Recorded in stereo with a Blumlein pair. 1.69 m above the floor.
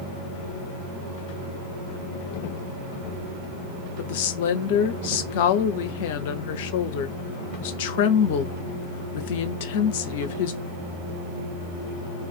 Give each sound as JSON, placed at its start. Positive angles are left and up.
{"t": 4.0, "sound": "a woman speaking", "azimuth_deg": 50, "distance_m": 0.7}